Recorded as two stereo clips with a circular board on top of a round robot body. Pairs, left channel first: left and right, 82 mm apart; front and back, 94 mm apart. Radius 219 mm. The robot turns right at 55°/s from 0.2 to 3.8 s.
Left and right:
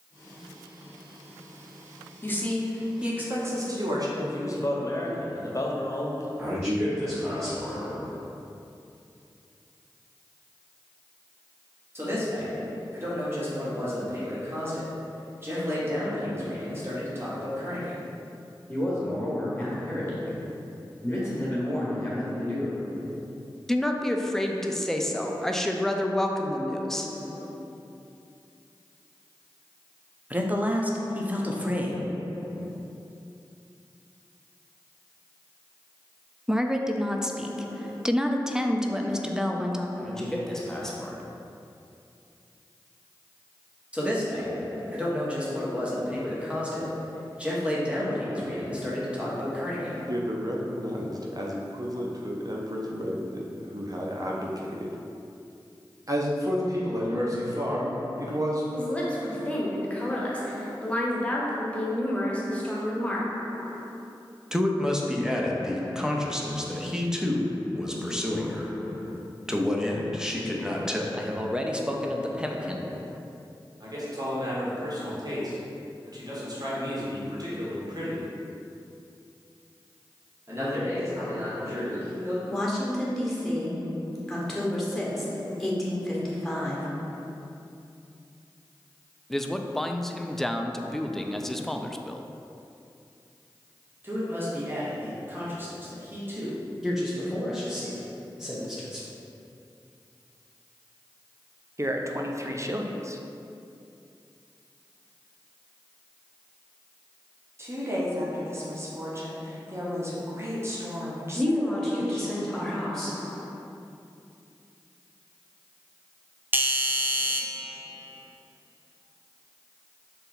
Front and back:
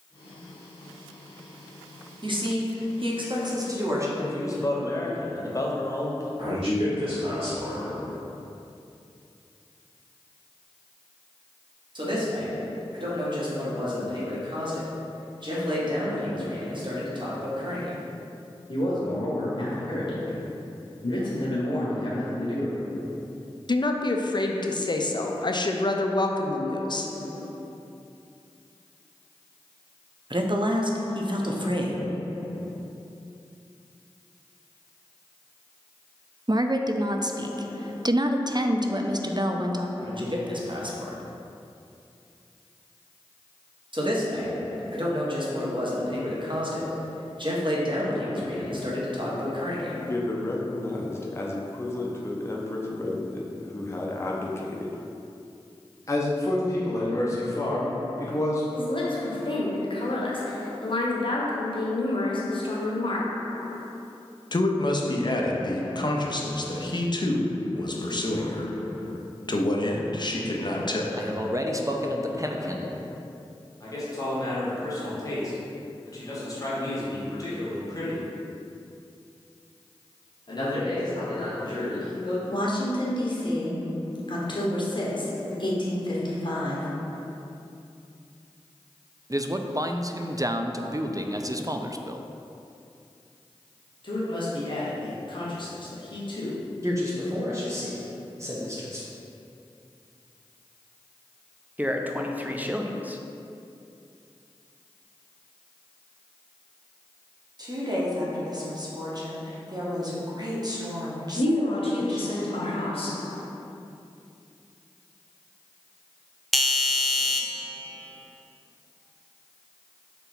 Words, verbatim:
You see, he expects us to do our interviews about America and about the world. How did you get this concept? So this night, I don't know just what it was in the paper that caused it. Jeff laid down when he was reading and started to talk about Carnegie. He was, moreover, unprepared. Vincent had been warned to have nothing to do with it. Do not be afraid to say so. I should rather welcome the news. But at the last, he felt afraid. Margaret did not speak, did not attend to what Mister Bell went on. How did you get this passport? So this night, I don't know just what it was in the paper that caused it. Jeff laid down when he was reading and started to talk about Carnegie. He had been recognized as equivalent to an emperor's resident who had abdicated. As for the people at Mercy Farm, it was... His lips were thin and colorless, the lines about them being numerous and strongly marked. To it must be added the consciousness that he, too, was pursuing her. To what end, she could not tell. I have already spoken of the pemmican. I guess it's all a matter of personal taste, but she doesn't strike me as being particularly pretty. Another day is coming on the jury. Washington, D C, October sixth, eighteen fifty-five. It is what binds him down to building as his father's built. To it must be added the consciousness that he, too... Here just before us, you see, said Mistress. Here are twenty-three shillings. Two days after this misfortune, there was a great storm. We want you to send to our house.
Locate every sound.
2.2 s a woman speaking: 150° left, 1.4 m; by 4.1 s 125° right, 1.4 m
4.2 s a man speaking: 50° left, 1.2 m
6.4 s a man speaking: 145° right, 1.9 m
11.9 s a man speaking: 150° right, 2 m
18.7 s a man speaking: 15° left, 1.6 m
23.7 s a woman speaking: 5° left, 0.8 m
30.3 s a man speaking: 160° right, 1.0 m
36.5 s a woman speaking: 170° right, 0.7 m
40.0 s a man speaking: 175° left, 1.1 m
43.9 s a man speaking: 165° right, 1.6 m
50.1 s a man speaking: 60° right, 0.9 m
56.1 s a man speaking: 50° right, 1.2 m
58.7 s a woman speaking: 15° left, 1.5 m
64.5 s a man speaking: 10° right, 1.1 m
71.1 s a man speaking: 160° right, 0.8 m
73.8 s a man speaking: 55° right, 2.0 m
80.5 s a man speaking: 35° right, 2 m
82.5 s a woman speaking: 5° left, 1.8 m
89.3 s a man speaking: 175° left, 0.6 m
94.0 s a man speaking: 30° right, 1.9 m
96.8 s a man speaking: 170° right, 1.4 m
101.8 s a man speaking: 115° right, 0.8 m
107.6 s a woman speaking: 140° right, 1.6 m
111.3 s a woman speaking: 5° left, 1.8 m
116.5 s a doorbell: 90° right, 1.0 m